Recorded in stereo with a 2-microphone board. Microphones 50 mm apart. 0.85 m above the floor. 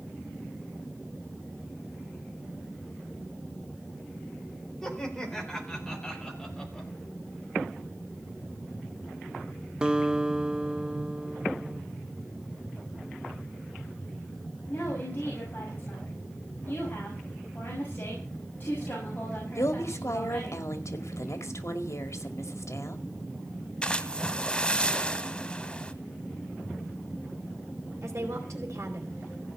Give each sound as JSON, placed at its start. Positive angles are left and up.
{"t": 4.8, "sound": "laughter", "side_deg": 10, "distance_m": 3.5}
{"t": 9.8, "sound": "a guitar", "side_deg": -15, "distance_m": 0.6}
{"t": 14.7, "sound": "a woman speaking", "side_deg": 40, "distance_m": 6.0}
{"t": 19.6, "sound": "a woman speaking", "side_deg": 70, "distance_m": 1.9}
{"t": 23.8, "sound": "a splash", "side_deg": 20, "distance_m": 0.9}
{"t": 28.0, "sound": "a woman speaking", "side_deg": -65, "distance_m": 3.0}